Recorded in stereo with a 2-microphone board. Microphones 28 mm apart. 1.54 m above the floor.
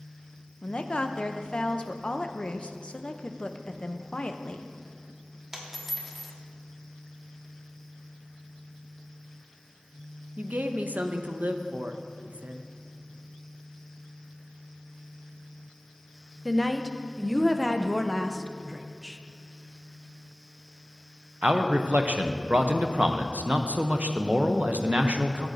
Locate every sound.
0.6 s a woman speaking: 35° left (ahead or behind), 0.6 m
5.5 s a dropped coin: 10° right (ahead or behind), 1.3 m
10.4 s a woman speaking: 80° right, 0.6 m
16.4 s a woman speaking: 10° right (ahead or behind), 0.6 m
21.4 s a man speaking: 65° right (ahead or behind), 0.6 m